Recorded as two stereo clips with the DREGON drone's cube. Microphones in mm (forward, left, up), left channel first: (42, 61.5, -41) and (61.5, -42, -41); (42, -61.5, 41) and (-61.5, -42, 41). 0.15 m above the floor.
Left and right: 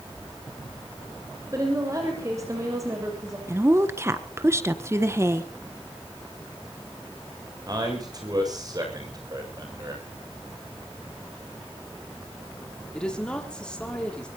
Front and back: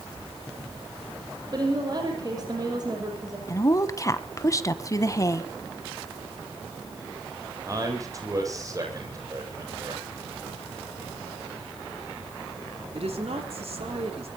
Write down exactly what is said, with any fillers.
But in the latter case, the males never possess. An old cat pushed up through the hay. Time to a second, Fairfinder. It is not society's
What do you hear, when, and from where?
1.5 s a woman speaking: 140° right, 6.5 m
3.5 s a woman speaking: 35° right, 1.3 m
7.7 s a man speaking: 130° right, 7.5 m
12.9 s a woman speaking: straight behind, 3.5 m